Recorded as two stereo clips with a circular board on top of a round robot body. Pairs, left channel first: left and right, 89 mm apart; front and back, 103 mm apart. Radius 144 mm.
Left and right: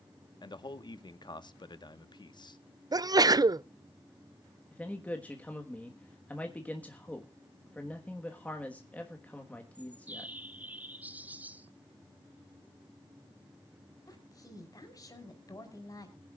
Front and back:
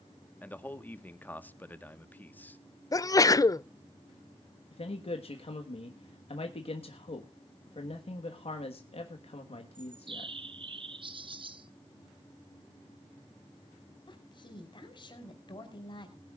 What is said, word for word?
and the whole evening cost but a dime apiece. If any good should come of me, I might begin to hope, for nothing but harm has ever come of my deeds yet. Thì tám Sơn lịch Dorothy lại,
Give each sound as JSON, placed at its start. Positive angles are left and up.
{"t": 0.4, "sound": "a man speaking", "azimuth_deg": 70, "distance_m": 1.3}
{"t": 2.9, "sound": "a sneeze", "azimuth_deg": -50, "distance_m": 0.5}
{"t": 4.7, "sound": "a man speaking", "azimuth_deg": 15, "distance_m": 1.5}
{"t": 9.8, "sound": "a bird", "azimuth_deg": -160, "distance_m": 1.1}
{"t": 14.1, "sound": "a woman speaking", "azimuth_deg": 40, "distance_m": 4.5}